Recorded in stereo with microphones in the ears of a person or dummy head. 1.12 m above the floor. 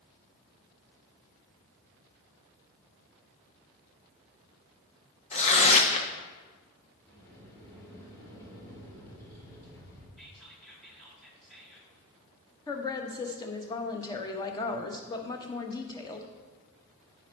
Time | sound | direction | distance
5.3 | tearing paper | 35° left (ahead or behind) | 0.7 m
7.1 | a sliding door | 15° left (ahead or behind) | 2 m
10.2 | whispering | centre (ahead or behind) | 2.5 m
12.7 | a woman speaking | 25° left (ahead or behind) | 0.8 m